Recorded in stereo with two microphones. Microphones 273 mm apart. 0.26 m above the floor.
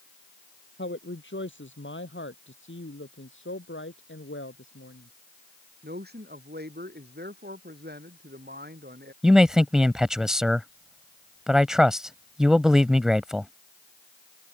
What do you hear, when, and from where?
0.8 s a woman speaking: 45° left (ahead or behind)
5.8 s a man speaking: 35° right (ahead or behind)
9.2 s a man speaking: centre (ahead or behind)